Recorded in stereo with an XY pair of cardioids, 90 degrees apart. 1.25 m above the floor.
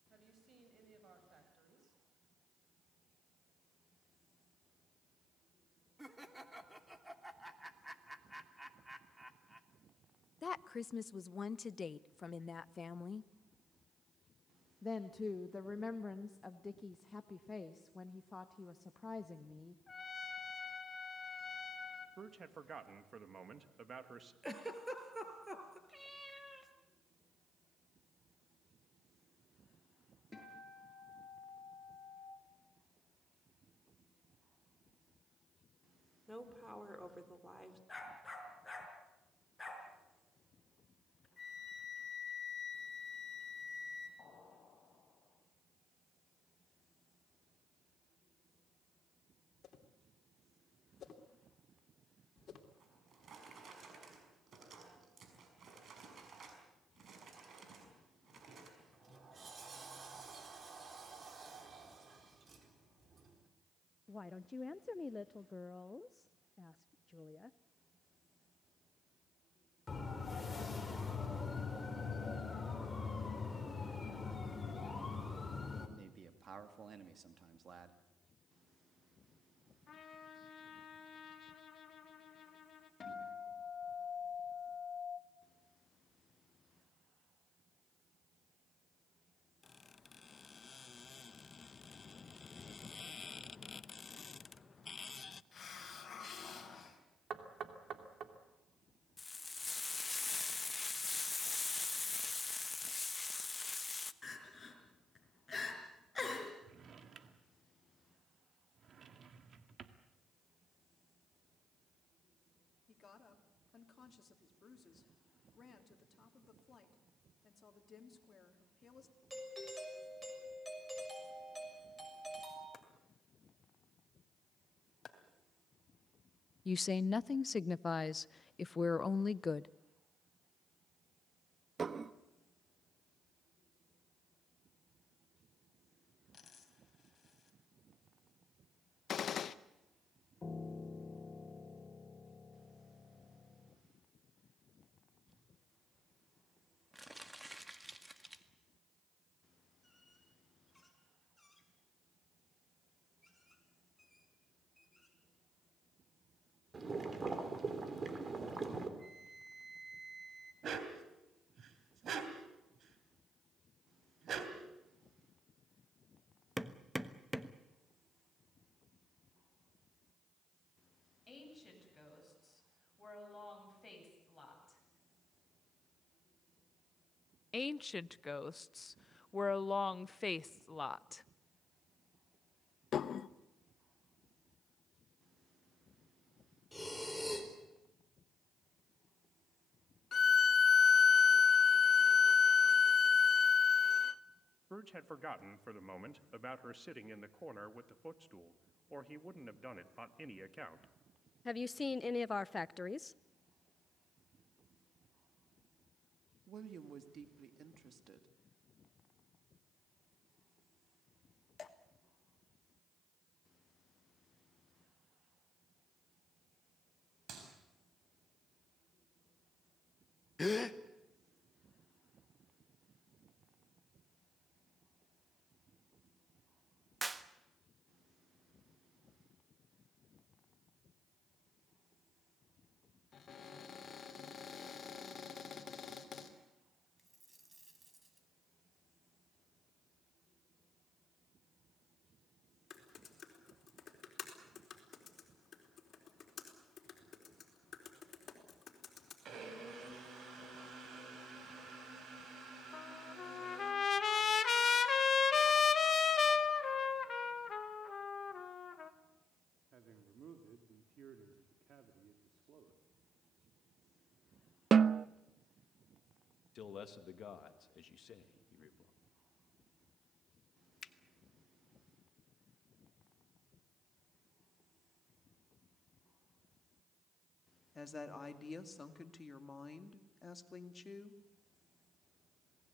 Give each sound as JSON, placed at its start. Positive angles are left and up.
{"t": 0.1, "sound": "a woman speaking", "azimuth_deg": -55, "distance_m": 6.5}
{"t": 6.0, "sound": "laughter", "azimuth_deg": -5, "distance_m": 3.0}
{"t": 10.4, "sound": "a woman speaking", "azimuth_deg": 45, "distance_m": 0.7}
{"t": 14.8, "sound": "a woman speaking", "azimuth_deg": 30, "distance_m": 1.2}
{"t": 19.9, "sound": "a trumpet", "azimuth_deg": 30, "distance_m": 3.5}
{"t": 22.2, "sound": "a man speaking", "azimuth_deg": -45, "distance_m": 2.5}
{"t": 24.4, "sound": "a giggle", "azimuth_deg": -10, "distance_m": 3.5}
{"t": 25.9, "sound": "a cat meowing", "azimuth_deg": -5, "distance_m": 3.0}
{"t": 30.3, "sound": "a guitar", "azimuth_deg": 15, "distance_m": 8.5}
{"t": 36.3, "sound": "a woman speaking", "azimuth_deg": 0, "distance_m": 3.5}
{"t": 37.9, "sound": "a dog barking", "azimuth_deg": 20, "distance_m": 5.5}
{"t": 41.4, "sound": "a flute", "azimuth_deg": 25, "distance_m": 5.5}
{"t": 44.2, "sound": "an explosion", "azimuth_deg": 60, "distance_m": 5.5}
{"t": 49.6, "sound": "a whoosh", "azimuth_deg": 65, "distance_m": 3.0}
{"t": 52.8, "sound": "a drawer", "azimuth_deg": -60, "distance_m": 6.0}
{"t": 58.8, "sound": "a sliding door", "azimuth_deg": -45, "distance_m": 4.5}
{"t": 64.1, "sound": "a woman speaking", "azimuth_deg": 30, "distance_m": 0.6}
{"t": 69.9, "sound": "a siren", "azimuth_deg": 30, "distance_m": 4.0}
{"t": 76.0, "sound": "a man speaking", "azimuth_deg": -55, "distance_m": 2.5}
{"t": 79.9, "sound": "a trumpet", "azimuth_deg": 60, "distance_m": 2.0}
{"t": 83.0, "sound": "a guitar", "azimuth_deg": 45, "distance_m": 6.5}
{"t": 89.6, "sound": "a squeak", "azimuth_deg": 40, "distance_m": 0.7}
{"t": 95.5, "sound": "a hiss", "azimuth_deg": 50, "distance_m": 4.0}
{"t": 97.3, "sound": "knocking", "azimuth_deg": -65, "distance_m": 2.5}
{"t": 99.2, "sound": "frying", "azimuth_deg": 30, "distance_m": 1.1}
{"t": 104.2, "sound": "crying", "azimuth_deg": 30, "distance_m": 5.0}
{"t": 106.6, "sound": "a drawer", "azimuth_deg": -55, "distance_m": 1.8}
{"t": 112.9, "sound": "a woman speaking", "azimuth_deg": 50, "distance_m": 3.5}
{"t": 119.3, "sound": "a doorbell", "azimuth_deg": 0, "distance_m": 6.5}
{"t": 122.7, "sound": "chopping", "azimuth_deg": 50, "distance_m": 3.0}
{"t": 126.7, "sound": "a woman speaking", "azimuth_deg": 35, "distance_m": 0.6}
{"t": 131.8, "sound": "dishes clattering", "azimuth_deg": -40, "distance_m": 1.1}
{"t": 136.3, "sound": "a dropped coin", "azimuth_deg": 55, "distance_m": 3.0}
{"t": 139.1, "sound": "a gunshot", "azimuth_deg": 65, "distance_m": 0.9}
{"t": 140.4, "sound": "a piano", "azimuth_deg": 35, "distance_m": 1.1}
{"t": 145.3, "sound": "crumpling", "azimuth_deg": -10, "distance_m": 2.0}
{"t": 149.8, "sound": "a squeak", "azimuth_deg": 10, "distance_m": 5.5}
{"t": 156.7, "sound": "boiling", "azimuth_deg": -35, "distance_m": 3.5}
{"t": 159.0, "sound": "a flute", "azimuth_deg": -45, "distance_m": 2.0}
{"t": 160.6, "sound": "a dog barking", "azimuth_deg": -65, "distance_m": 3.0}
{"t": 166.6, "sound": "hammering", "azimuth_deg": -5, "distance_m": 1.3}
{"t": 171.3, "sound": "a woman speaking", "azimuth_deg": 20, "distance_m": 9.0}
{"t": 177.5, "sound": "a woman speaking", "azimuth_deg": 30, "distance_m": 0.5}
{"t": 182.9, "sound": "dishes clattering", "azimuth_deg": 65, "distance_m": 0.8}
{"t": 186.7, "sound": "breathing", "azimuth_deg": 5, "distance_m": 4.0}
{"t": 190.1, "sound": "a violin", "azimuth_deg": 55, "distance_m": 0.6}
{"t": 194.7, "sound": "a man speaking", "azimuth_deg": -5, "distance_m": 1.6}
{"t": 201.4, "sound": "a woman speaking", "azimuth_deg": 30, "distance_m": 0.5}
{"t": 206.5, "sound": "a woman speaking", "azimuth_deg": -60, "distance_m": 2.5}
{"t": 211.6, "sound": "dripping", "azimuth_deg": 50, "distance_m": 1.6}
{"t": 217.3, "sound": "a clap", "azimuth_deg": -65, "distance_m": 7.0}
{"t": 220.4, "sound": "a gasp", "azimuth_deg": 30, "distance_m": 1.1}
{"t": 227.0, "sound": "a clap", "azimuth_deg": -25, "distance_m": 1.4}
{"t": 233.1, "sound": "a cupboard door", "azimuth_deg": 50, "distance_m": 3.0}
{"t": 237.0, "sound": "a dropped coin", "azimuth_deg": -20, "distance_m": 4.0}
{"t": 242.7, "sound": "typing on a keyboard", "azimuth_deg": 60, "distance_m": 4.5}
{"t": 249.2, "sound": "a blender", "azimuth_deg": -65, "distance_m": 7.0}
{"t": 252.7, "sound": "a trumpet", "azimuth_deg": 55, "distance_m": 1.7}
{"t": 259.7, "sound": "a man speaking", "azimuth_deg": -65, "distance_m": 2.0}
{"t": 264.7, "sound": "a snare drum", "azimuth_deg": -50, "distance_m": 0.5}
{"t": 266.6, "sound": "a man speaking", "azimuth_deg": 65, "distance_m": 2.0}
{"t": 270.8, "sound": "a finger snap", "azimuth_deg": 55, "distance_m": 1.1}
{"t": 277.8, "sound": "a woman speaking", "azimuth_deg": 35, "distance_m": 2.5}